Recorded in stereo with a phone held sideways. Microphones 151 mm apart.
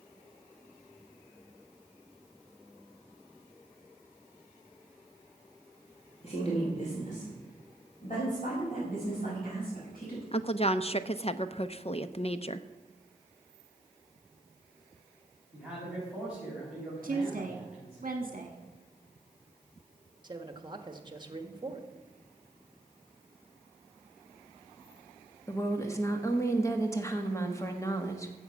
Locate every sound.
6.2 s a woman speaking: 45° left (ahead or behind), 2.5 m; by 10.2 s 65° left (ahead or behind), 8 m
10.3 s a woman speaking: 40° left (ahead or behind), 0.6 m
15.5 s a man speaking: centre (ahead or behind), 4.5 m
17.0 s a woman speaking: 55° right (ahead or behind), 1.3 m
20.2 s a man speaking: 30° right (ahead or behind), 1.4 m
25.5 s a woman speaking: 20° left (ahead or behind), 1.5 m